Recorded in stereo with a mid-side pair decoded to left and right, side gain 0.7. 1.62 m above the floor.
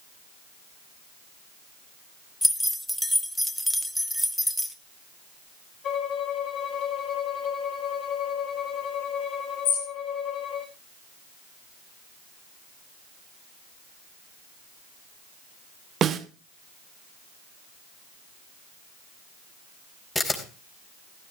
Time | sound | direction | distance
2.4 | keys jangling | straight ahead | 1.7 m
5.8 | a violin | 45° left | 5.5 m
9.7 | a bird | 70° left | 5 m
16.0 | a snare drum | 40° right | 1.4 m
20.1 | a camera shutter | 15° left | 4 m